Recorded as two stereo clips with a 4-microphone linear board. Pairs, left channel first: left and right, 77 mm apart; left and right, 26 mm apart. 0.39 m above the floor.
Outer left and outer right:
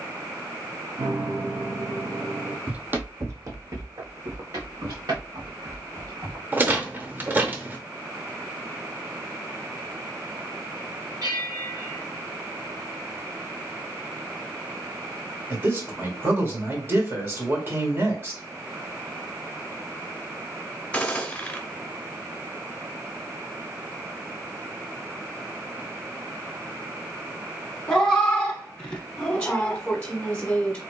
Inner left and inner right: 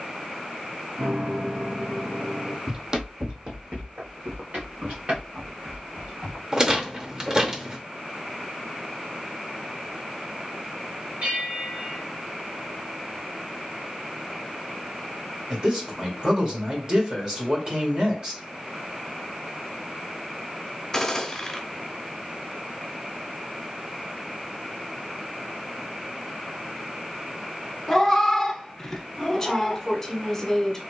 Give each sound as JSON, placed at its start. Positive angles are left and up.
{"t": 1.0, "sound": "a piano", "side_deg": -70, "distance_m": 1.2}
{"t": 2.7, "sound": "running footsteps", "side_deg": -15, "distance_m": 0.6}
{"t": 6.5, "sound": "a rattle", "side_deg": -25, "distance_m": 0.7}
{"t": 11.2, "sound": "a bell", "side_deg": -60, "distance_m": 1.4}
{"t": 15.5, "sound": "a man speaking", "side_deg": -35, "distance_m": 1.6}
{"t": 20.9, "sound": "a gunshot", "side_deg": 20, "distance_m": 1.2}
{"t": 27.9, "sound": "a cat meowing", "side_deg": 10, "distance_m": 0.8}
{"t": 29.3, "sound": "a woman speaking", "side_deg": 10, "distance_m": 1.5}